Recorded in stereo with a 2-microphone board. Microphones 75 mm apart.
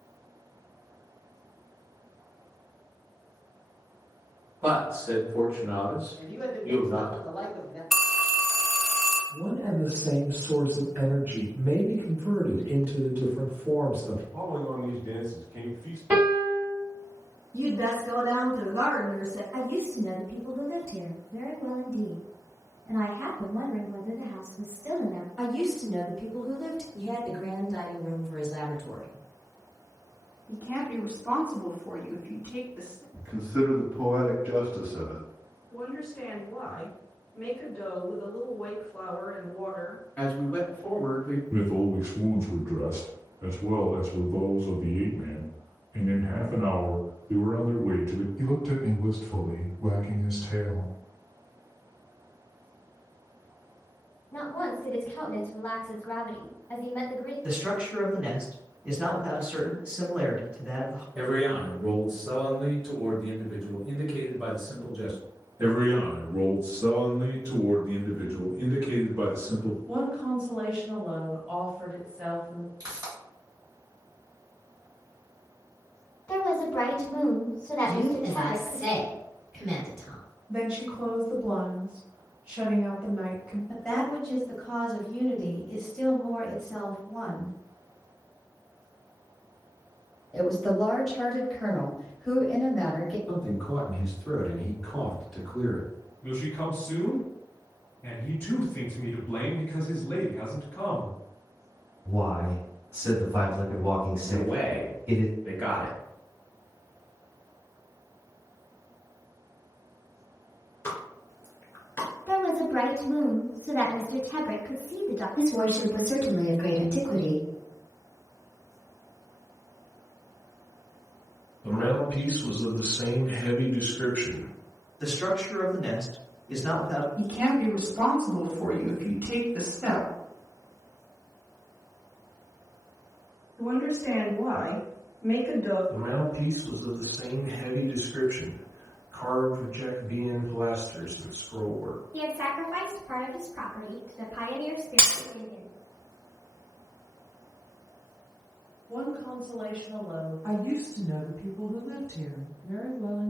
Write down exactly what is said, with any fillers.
But, said Fortunatus, you have not. One and the same source of energy may be converted into the different forms of. Following on these dances came feasting. You'd best go down to the garden, said. I used to know the people who lived here very well indeed. And I have been wondering whether the house was still in them. I used to know the people who lived. He had the grand dining room for his laboratory. He can't be responsible for you if you take this. Consider the poetic justice of it. To understand why, make a dough with a little white flour and water. As we went forward, we... With always wounds were dressed, as well as were those of the ape man. And in half an hour, they were on their way to the... He looked at me wistfully, wagging his tail. Not once did his countenance relax its gravity, as he met the great... The structure of the nest is not without a certain similarity to that of the... Every eye rolled sullenly toward the individual indicated by the simple gesture. Every eye rolled sullenly toward the individual indicated by the simple... One consolation alone offered itself in... There was a bright moon, so that... Do as I say, commanded Tom. Then she closed the blinds, shutting out the night. But that which is the cause of unity is still more itself one. It was the large-hearted colonel who, in a manner, gave something caught in his throat, and he coughed to clear it. Will she come soon? And he too thinks me to blame because his lady hasn't come. Why? Said the five-legged walking stick. Away. It is. They got it. A bright moon, so that Mister Tebrick could see the duck. His worship was certainly a great antiquity. The mantelpiece was of the same heavy description. The structure of the nest is not without... He can't be responsible for you if you take the step. To understand why, make a dough... The mantelpiece was of the same heavy description. Carved with Jacobean pilasters and scrollwork. He had sacrificed part of his property to the pioneer spirit within him. One consolation alone. I used to know the people who lived here very well.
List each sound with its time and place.
4.6 s a man speaking: 35° right (ahead or behind), 1.4 m
6.2 s a man speaking: 10° left (ahead or behind), 1.0 m
7.9 s a phone ringing: 5° left (ahead or behind), 0.5 m
9.3 s a woman speaking: 25° right (ahead or behind), 1.4 m
14.3 s a man speaking: 40° right (ahead or behind), 1.5 m
16.1 s a piano: 25° right (ahead or behind), 1.9 m
17.5 s a woman speaking: 40° right (ahead or behind), 2.0 m
19.5 s a woman speaking: 45° right (ahead or behind), 1.6 m
25.4 s a woman speaking: centre (ahead or behind), 1.1 m
26.9 s a woman speaking: 5° left (ahead or behind), 1.3 m
30.5 s a woman speaking: 30° right (ahead or behind), 1.4 m
33.1 s a man speaking: 30° right (ahead or behind), 1.4 m
35.7 s a woman speaking: centre (ahead or behind), 1.8 m
40.2 s a man speaking: 20° left (ahead or behind), 1.0 m
41.5 s a man speaking: 45° right (ahead or behind), 1.9 m
48.4 s a man speaking: centre (ahead or behind), 1.6 m
54.3 s a woman speaking: 30° left (ahead or behind), 1.3 m
57.4 s a man speaking: 20° right (ahead or behind), 1.7 m
61.1 s a man speaking: 10° right (ahead or behind), 1.0 m
65.6 s a man speaking: 40° right (ahead or behind), 1.2 m
69.9 s a woman speaking: 20° right (ahead or behind), 1.1 m
72.8 s a pop: 55° right (ahead or behind), 1.5 m
76.3 s a woman speaking: 35° left (ahead or behind), 1.3 m
77.9 s a woman speaking: 5° right (ahead or behind), 1.8 m
80.5 s a woman speaking: 20° right (ahead or behind), 1.1 m
83.7 s a woman speaking: 10° left (ahead or behind), 0.9 m
90.3 s a woman speaking: 5° left (ahead or behind), 1.0 m
93.3 s a man speaking: 5° left (ahead or behind), 1.3 m
96.2 s a man speaking: 30° left (ahead or behind), 1.4 m
102.0 s a man speaking: 25° right (ahead or behind), 2.0 m
104.3 s a man speaking: 20° right (ahead or behind), 1.0 m
110.8 s a pop: 30° left (ahead or behind), 1.3 m
112.3 s a woman speaking: 25° right (ahead or behind), 1.9 m
115.4 s a woman speaking: 25° left (ahead or behind), 1.3 m
121.6 s a man speaking: 25° left (ahead or behind), 1.0 m
125.0 s a man speaking: centre (ahead or behind), 1.3 m
127.2 s a woman speaking: 20° right (ahead or behind), 1.0 m
133.6 s a woman speaking: 20° right (ahead or behind), 1.8 m
135.9 s a man speaking: 40° right (ahead or behind), 1.9 m
142.1 s a woman speaking: 30° right (ahead or behind), 1.3 m
145.0 s breaking glass: 35° left (ahead or behind), 0.9 m
148.9 s a woman speaking: 20° right (ahead or behind), 1.0 m
150.4 s a woman speaking: 40° right (ahead or behind), 2.0 m